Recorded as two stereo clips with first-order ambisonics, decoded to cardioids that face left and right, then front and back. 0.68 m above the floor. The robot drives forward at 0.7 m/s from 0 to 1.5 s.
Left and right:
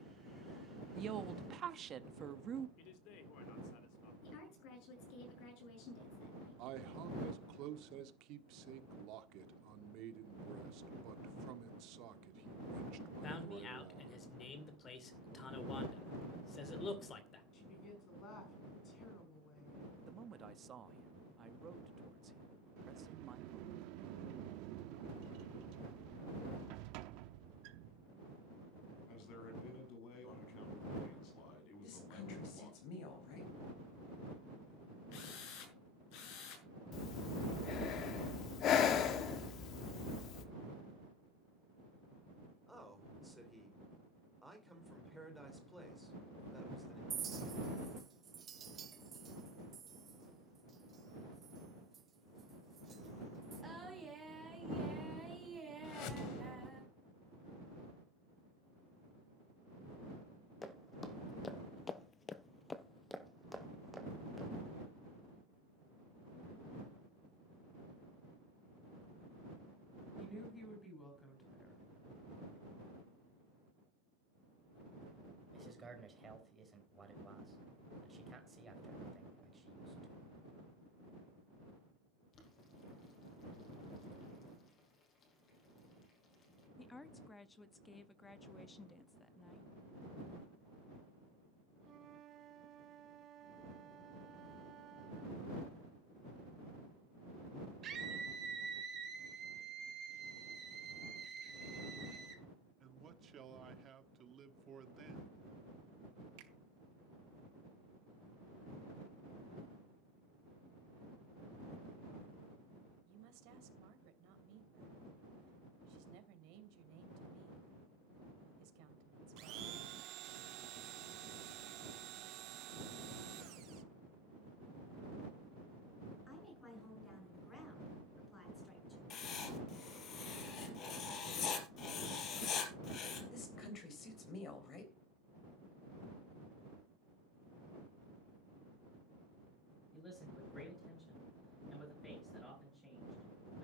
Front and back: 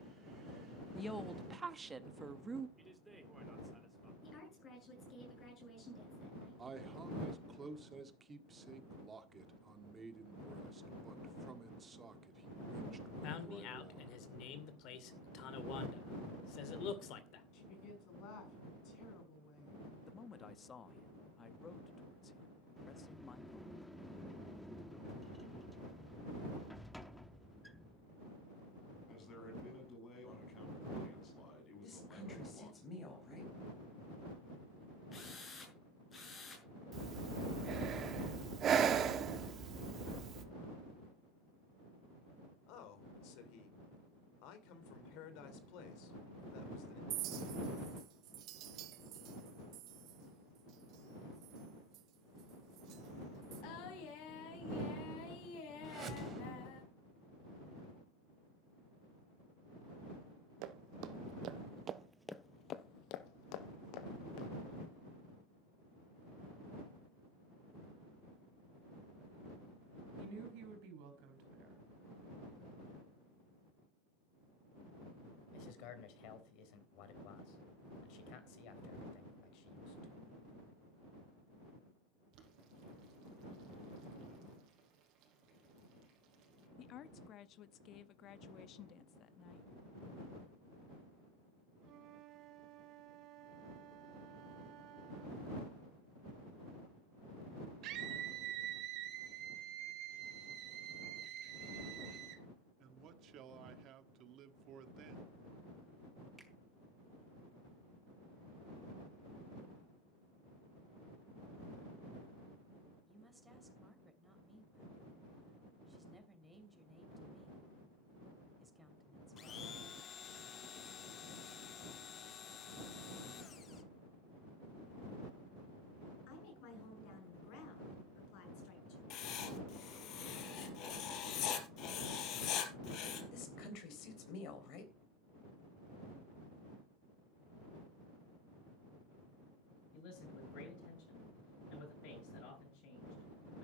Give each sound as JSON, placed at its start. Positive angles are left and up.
{"t": 0.9, "sound": "a woman speaking", "azimuth_deg": -65, "distance_m": 0.8}
{"t": 2.8, "sound": "a man speaking", "azimuth_deg": 95, "distance_m": 2.5}
{"t": 4.2, "sound": "a woman speaking", "azimuth_deg": 65, "distance_m": 8.5}
{"t": 6.6, "sound": "a man speaking", "azimuth_deg": -110, "distance_m": 1.5}
{"t": 13.2, "sound": "a man speaking", "azimuth_deg": 30, "distance_m": 2.5}
{"t": 17.5, "sound": "a woman speaking", "azimuth_deg": 40, "distance_m": 6.0}
{"t": 20.0, "sound": "a man speaking", "azimuth_deg": -50, "distance_m": 0.7}
{"t": 22.8, "sound": "a sliding door", "azimuth_deg": -90, "distance_m": 0.7}
{"t": 29.1, "sound": "a man speaking", "azimuth_deg": 60, "distance_m": 5.5}
{"t": 31.8, "sound": "a woman speaking", "azimuth_deg": 70, "distance_m": 4.0}
{"t": 35.1, "sound": "a drill", "azimuth_deg": 70, "distance_m": 6.0}
{"t": 36.9, "sound": "breathing", "azimuth_deg": 130, "distance_m": 1.5}
{"t": 42.7, "sound": "a man speaking", "azimuth_deg": 0, "distance_m": 3.0}
{"t": 47.1, "sound": "a clink", "azimuth_deg": -150, "distance_m": 0.6}
{"t": 53.6, "sound": "singing", "azimuth_deg": -5, "distance_m": 4.5}
{"t": 55.8, "sound": "a whoosh", "azimuth_deg": 115, "distance_m": 2.0}
{"t": 60.6, "sound": "footsteps", "azimuth_deg": 165, "distance_m": 1.8}
{"t": 70.2, "sound": "a woman speaking", "azimuth_deg": 170, "distance_m": 5.0}
{"t": 75.5, "sound": "a man speaking", "azimuth_deg": -15, "distance_m": 3.5}
{"t": 82.3, "sound": "boiling", "azimuth_deg": 145, "distance_m": 5.0}
{"t": 86.8, "sound": "a woman speaking", "azimuth_deg": 20, "distance_m": 0.7}
{"t": 91.8, "sound": "a flute", "azimuth_deg": -145, "distance_m": 1.3}
{"t": 97.8, "sound": "a scream", "azimuth_deg": -150, "distance_m": 3.5}
{"t": 102.8, "sound": "a man speaking", "azimuth_deg": -145, "distance_m": 1.2}
{"t": 106.4, "sound": "a finger snap", "azimuth_deg": -90, "distance_m": 5.0}
{"t": 113.1, "sound": "a woman speaking", "azimuth_deg": -100, "distance_m": 2.5}
{"t": 119.4, "sound": "a blender", "azimuth_deg": -60, "distance_m": 1.0}
{"t": 126.3, "sound": "a woman speaking", "azimuth_deg": 15, "distance_m": 7.5}
{"t": 129.1, "sound": "writing", "azimuth_deg": 40, "distance_m": 2.5}
{"t": 133.3, "sound": "a woman speaking", "azimuth_deg": 30, "distance_m": 3.5}
{"t": 139.9, "sound": "a man speaking", "azimuth_deg": 5, "distance_m": 8.5}